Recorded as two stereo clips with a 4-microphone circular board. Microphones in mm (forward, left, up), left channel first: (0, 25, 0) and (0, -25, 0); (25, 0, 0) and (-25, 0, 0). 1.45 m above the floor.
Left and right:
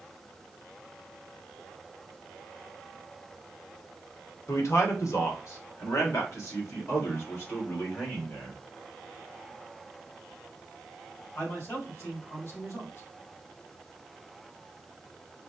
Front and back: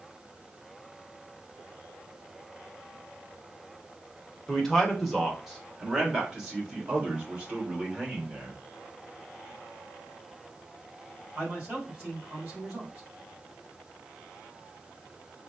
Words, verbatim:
So he tied up his ox and ran back to see if the others were still really hanging there. I myself have seen Thomas and his ox.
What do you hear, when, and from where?
4.5 s a man speaking: 85° left, 1.3 m; by 8.6 s 120° left, 3 m
11.3 s a man speaking: 120° left, 3 m